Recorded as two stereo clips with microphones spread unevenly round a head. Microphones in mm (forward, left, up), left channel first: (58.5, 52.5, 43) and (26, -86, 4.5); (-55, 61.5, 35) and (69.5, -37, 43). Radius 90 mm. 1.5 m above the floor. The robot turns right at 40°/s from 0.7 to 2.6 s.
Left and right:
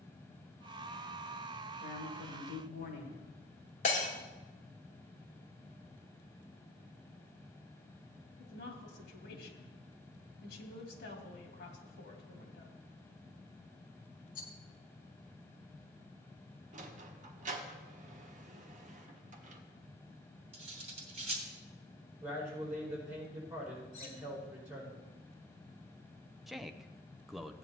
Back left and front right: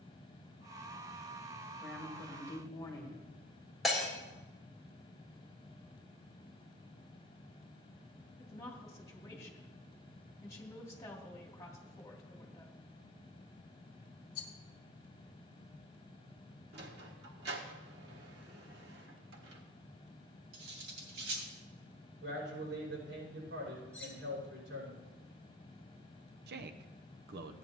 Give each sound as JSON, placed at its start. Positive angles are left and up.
{"t": 1.8, "sound": "a woman speaking", "azimuth_deg": 40, "distance_m": 1.9}
{"t": 3.8, "sound": "breaking glass", "azimuth_deg": 50, "distance_m": 3.5}
{"t": 8.4, "sound": "a woman speaking", "azimuth_deg": 70, "distance_m": 2.5}
{"t": 14.3, "sound": "a rattle", "azimuth_deg": 85, "distance_m": 1.6}
{"t": 16.7, "sound": "a sliding door", "azimuth_deg": -65, "distance_m": 1.2}
{"t": 20.5, "sound": "cutlery clinking", "azimuth_deg": -50, "distance_m": 3.0}
{"t": 22.2, "sound": "a man speaking", "azimuth_deg": -25, "distance_m": 6.0}
{"t": 23.9, "sound": "cutlery clinking", "azimuth_deg": 65, "distance_m": 3.5}
{"t": 26.5, "sound": "a man speaking", "azimuth_deg": -15, "distance_m": 0.6}